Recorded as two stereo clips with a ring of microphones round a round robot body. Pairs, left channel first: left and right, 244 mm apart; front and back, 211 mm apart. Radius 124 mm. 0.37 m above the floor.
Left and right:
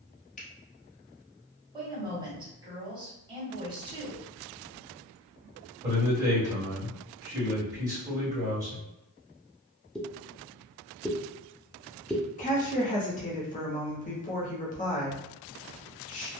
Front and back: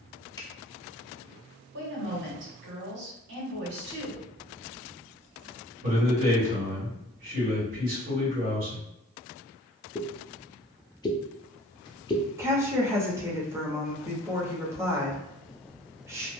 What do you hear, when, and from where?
0.4 s a finger snap: 60° left, 0.8 m
1.7 s a woman speaking: 160° right, 1.5 m
5.8 s a man speaking: 160° right, 1.7 m
9.9 s a pop: 5° left, 0.5 m
12.4 s a woman speaking: 115° left, 0.9 m